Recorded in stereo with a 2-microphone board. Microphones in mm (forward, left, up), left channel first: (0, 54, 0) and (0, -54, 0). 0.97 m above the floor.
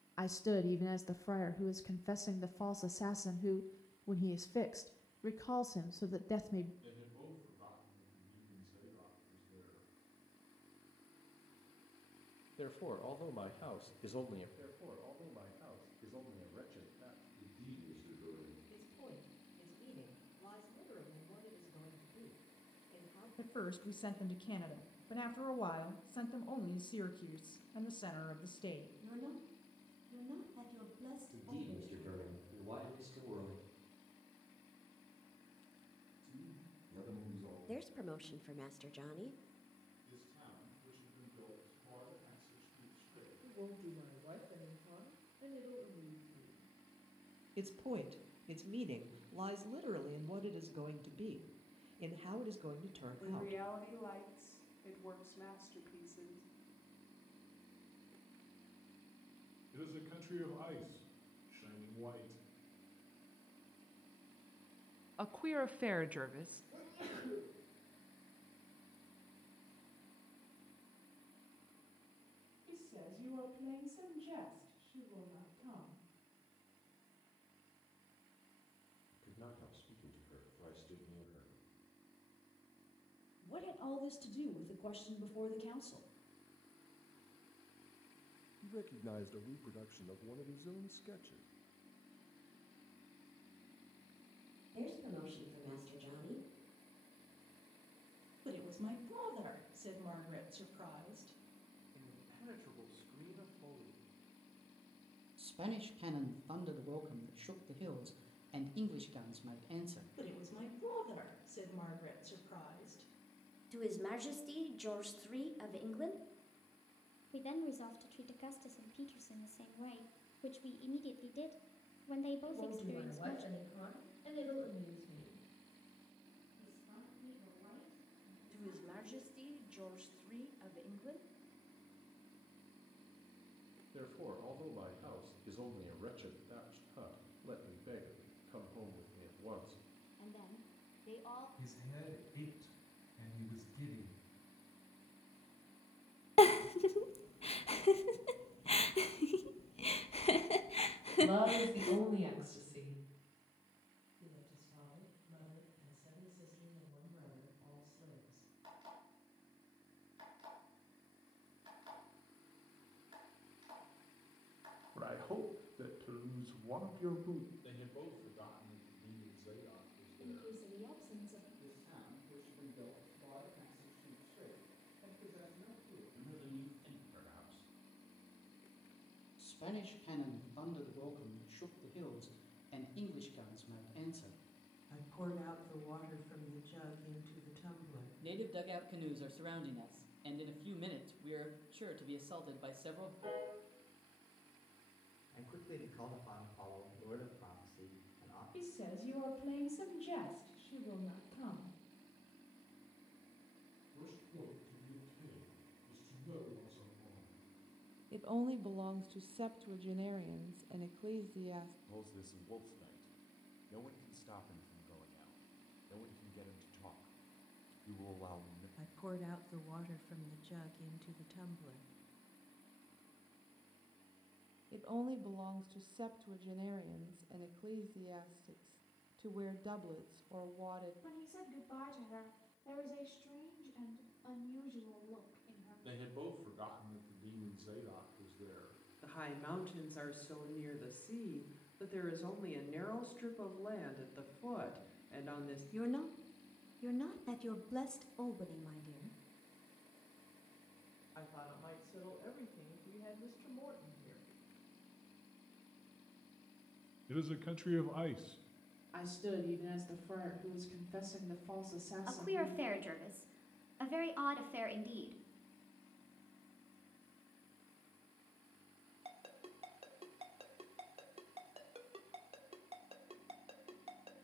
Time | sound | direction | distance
0.2 | a woman speaking | 30° left (ahead or behind) | 0.5 m
6.8 | a man speaking | 70° right (ahead or behind) | 8 m
12.6 | a man speaking | 65° left (ahead or behind) | 1.2 m
14.6 | a man speaking | 35° right (ahead or behind) | 1.5 m
17.4 | a man speaking | 75° right (ahead or behind) | 9.5 m
18.7 | a man speaking | 60° left (ahead or behind) | 3.5 m
23.4 | a woman speaking | 45° left (ahead or behind) | 1.2 m
29.0 | a woman speaking | 45° right (ahead or behind) | 2.5 m
31.3 | a man speaking | 70° right (ahead or behind) | 2.5 m
36.2 | a man speaking | 70° right (ahead or behind) | 9 m
37.7 | a woman speaking | 5° left (ahead or behind) | 0.8 m
40.0 | a man speaking | 65° right (ahead or behind) | 9 m
43.4 | a woman speaking | 80° right | 1.6 m
47.6 | a man speaking | 65° right (ahead or behind) | 1.1 m
53.2 | a woman speaking | 20° left (ahead or behind) | 2.5 m
59.7 | a man speaking | 25° right (ahead or behind) | 3 m
65.2 | a woman speaking | 10° right (ahead or behind) | 0.6 m
66.7 | a sneeze | 85° right | 5.5 m
72.7 | a woman speaking | 65° right (ahead or behind) | 7.5 m
79.1 | a man speaking | 65° left (ahead or behind) | 3.5 m
83.4 | a woman speaking | 65° left (ahead or behind) | 2.0 m
88.6 | a man speaking | 25° left (ahead or behind) | 0.8 m
94.7 | a woman speaking | 85° right | 5 m
98.5 | a woman speaking | 60° right (ahead or behind) | 3 m
101.9 | a man speaking | 40° right (ahead or behind) | 3 m
105.4 | a man speaking | 60° right (ahead or behind) | 1.3 m
110.2 | a woman speaking | 80° left | 3.5 m
113.7 | a woman speaking | centre (ahead or behind) | 2 m
117.3 | a woman speaking | 75° left (ahead or behind) | 1.3 m
122.5 | a woman speaking | 70° left (ahead or behind) | 4.5 m
126.6 | a woman speaking | 80° right | 5.5 m
128.5 | a woman speaking | 10° right (ahead or behind) | 2 m
133.9 | a man speaking | 60° right (ahead or behind) | 1.5 m
140.2 | a woman speaking | 65° left (ahead or behind) | 1.2 m
141.6 | a man speaking | 30° left (ahead or behind) | 5.5 m
146.4 | a giggle | 70° left (ahead or behind) | 0.6 m
151.2 | a woman speaking | 70° right (ahead or behind) | 6 m
154.2 | a woman speaking | 80° right | 5.5 m
158.6 | an alarm clock | 55° right (ahead or behind) | 6 m
164.9 | a man speaking | 45° right (ahead or behind) | 1.9 m
167.6 | a man speaking | 80° left | 4 m
170.2 | a woman speaking | 25° right (ahead or behind) | 2.5 m
171.6 | a man speaking | 65° right (ahead or behind) | 4.5 m
176.2 | a man speaking | 60° right (ahead or behind) | 4.5 m
179.4 | a man speaking | 65° left (ahead or behind) | 2.5 m
184.9 | a woman speaking | 20° left (ahead or behind) | 4 m
188.2 | a man speaking | 55° right (ahead or behind) | 1.4 m
193.2 | a piano | 65° right (ahead or behind) | 9.5 m
195.3 | a man speaking | 45° left (ahead or behind) | 4.5 m
198.5 | a woman speaking | 75° left (ahead or behind) | 4 m
203.9 | a man speaking | 80° right | 8.5 m
208.1 | a woman speaking | 55° right (ahead or behind) | 0.6 m
211.9 | a man speaking | 40° left (ahead or behind) | 1.2 m
218.8 | a woman speaking | 5° left (ahead or behind) | 1.0 m
224.7 | a woman speaking | 45° right (ahead or behind) | 0.9 m
231.0 | a woman speaking | 35° left (ahead or behind) | 3.5 m
235.8 | a man speaking | 55° right (ahead or behind) | 2.5 m
239.0 | a woman speaking | 15° left (ahead or behind) | 2.5 m
245.7 | a woman speaking | 10° left (ahead or behind) | 1.6 m
251.2 | a woman speaking | 35° left (ahead or behind) | 4 m
257.1 | a man speaking | 10° right (ahead or behind) | 0.8 m
258.9 | a woman speaking | 20° right (ahead or behind) | 1.8 m
262.1 | a woman speaking | 15° right (ahead or behind) | 1.7 m
269.1 | a ringtone | 65° right (ahead or behind) | 1.3 m